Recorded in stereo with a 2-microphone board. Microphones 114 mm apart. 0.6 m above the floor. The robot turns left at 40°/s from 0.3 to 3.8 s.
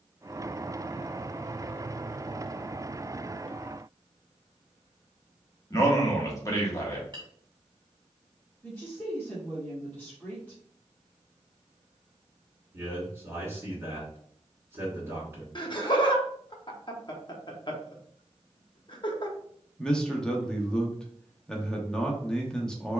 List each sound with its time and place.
5.7 s a man speaking: 30° left (ahead or behind), 1.2 m
7.1 s a clink: 35° right (ahead or behind), 1.5 m
8.6 s a woman speaking: 15° left (ahead or behind), 1.3 m
12.7 s a man speaking: 25° right (ahead or behind), 1.8 m
15.6 s laughter: 45° left (ahead or behind), 0.8 m
19.8 s a man speaking: 5° left (ahead or behind), 0.7 m